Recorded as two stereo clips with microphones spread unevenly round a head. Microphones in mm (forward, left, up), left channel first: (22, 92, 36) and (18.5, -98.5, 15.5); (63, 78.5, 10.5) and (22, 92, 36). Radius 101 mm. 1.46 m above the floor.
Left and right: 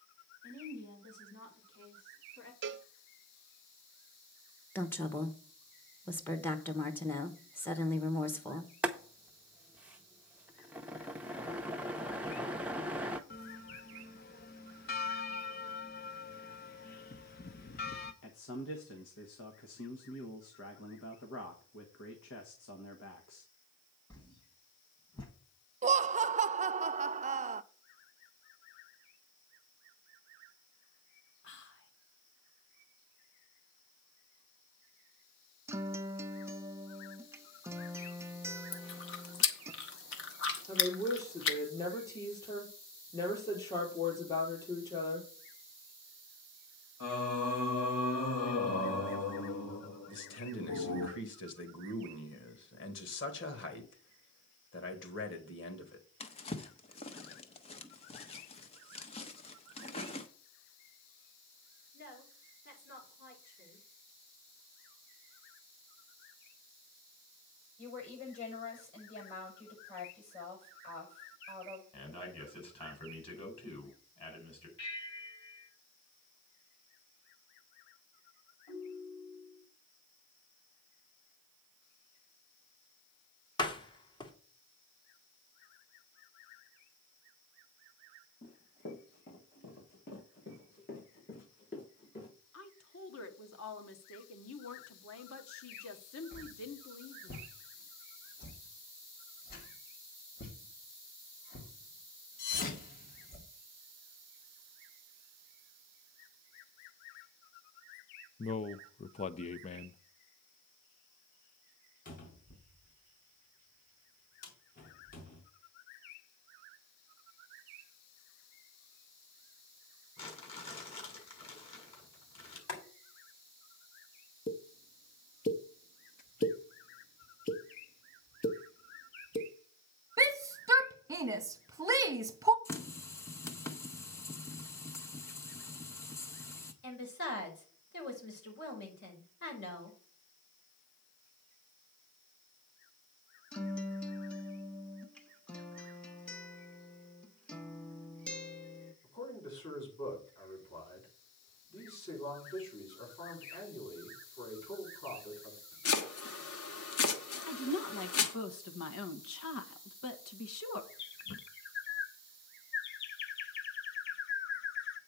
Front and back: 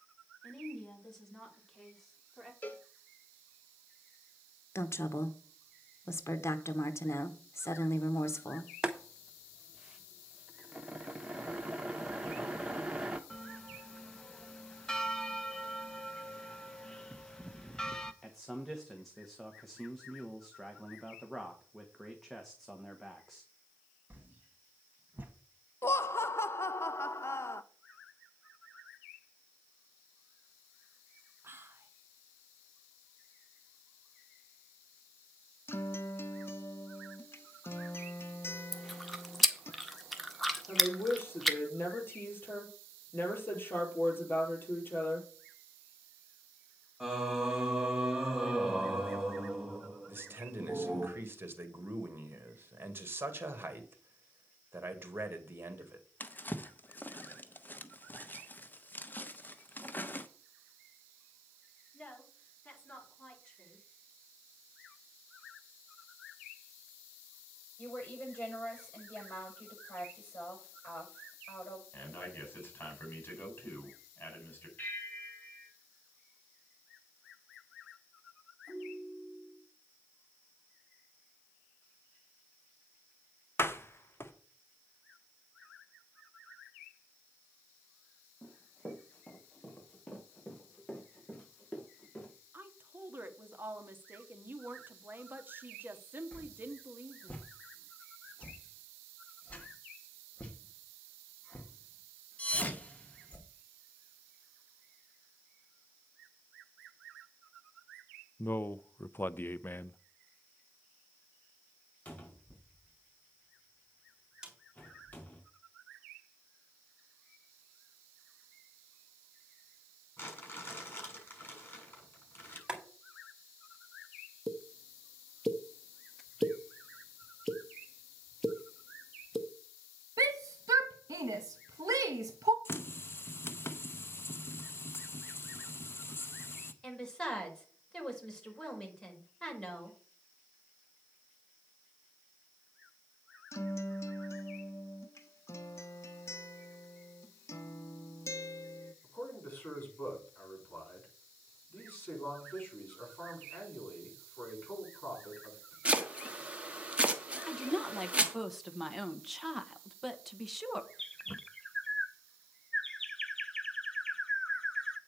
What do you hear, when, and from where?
0.4 s a woman speaking: 55° left, 5.5 m; by 2.5 s 70° left, 4.5 m
2.6 s a cowbell: 70° right, 0.6 m
4.8 s a woman speaking: 10° left, 1.2 m
8.8 s boiling: straight behind, 0.6 m
13.3 s a bell: 85° left, 1.1 m
18.2 s a man speaking: 75° left, 1.7 m
24.1 s a whoosh: 155° left, 1.2 m
25.8 s laughter: 40° right, 0.6 m
31.4 s whispering: 120° left, 1.6 m
35.7 s a guitar: 15° right, 0.6 m
38.7 s chewing: 90° left, 1.7 m
40.7 s a woman speaking: 20° left, 5 m
47.0 s singing: 90° left, 1.9 m
50.1 s a man speaking: 125° left, 2 m
56.2 s a drawer: 50° left, 1.1 m
61.9 s a woman speaking: 45° left, 6 m
67.8 s a woman speaking: 35° left, 7.5 m
71.9 s a man speaking: 30° left, 5.5 m
74.8 s a bell: 25° left, 4.5 m
78.7 s a ringtone: 35° left, 7 m
83.6 s a door slam: 25° left, 1.3 m
88.4 s running footsteps: 60° left, 4 m; by 92.3 s 50° left, 6 m
92.5 s a woman speaking: 115° left, 1.4 m
96.3 s a whoosh: 50° left, 2.5 m
102.4 s a thud: 55° left, 1.7 m
108.4 s a man speaking: 45° left, 0.6 m
112.0 s a cupboard door: 45° left, 4.5 m
114.4 s a snare drum: 100° left, 3.5 m
120.2 s crumpling: 30° left, 7.5 m
122.7 s boiling: 100° left, 3.5 m
124.5 s a pop: 100° left, 1.0 m
130.2 s a shout: 165° right, 0.8 m
132.7 s a running tap: 35° left, 0.8 m
136.8 s a woman speaking: 55° left, 5 m
143.5 s a guitar: 15° left, 1.0 m
149.0 s a man speaking: 30° left, 7 m
155.8 s chopping: 110° left, 1.5 m
157.5 s a woman speaking: 75° left, 1.5 m
161.0 s a bird: 50° left, 0.6 m